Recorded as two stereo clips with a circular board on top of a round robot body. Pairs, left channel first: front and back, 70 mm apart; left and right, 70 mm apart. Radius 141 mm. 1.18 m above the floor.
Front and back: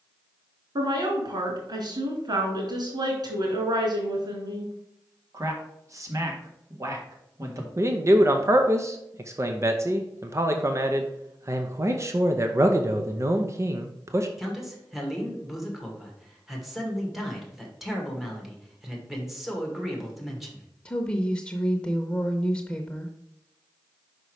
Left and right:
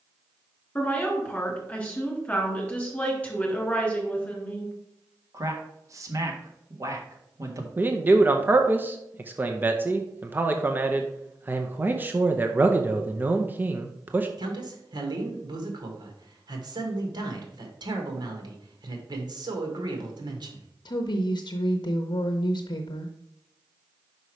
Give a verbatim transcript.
For my own part, I soon found a dislike to it arising within me. Crack, smack, whack went the "We didn't do it on purpose!" exclaimed Betsy, and Polychrome added, "I am quite sure that Ruggedo, the Gnome King, pushed—" Countess Helene Bezúkhova had suddenly died of that terrible malady it had been so agreeable to mention. Toby used to read the Aurora newspaper.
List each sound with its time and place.
0.8 s a woman speaking: 165° left, 3.5 m
5.3 s a man speaking: 135° right, 1.7 m
7.8 s a man speaking: 145° right, 0.9 m
14.4 s a man speaking: 90° right, 2 m
20.9 s a woman speaking: 75° left, 0.6 m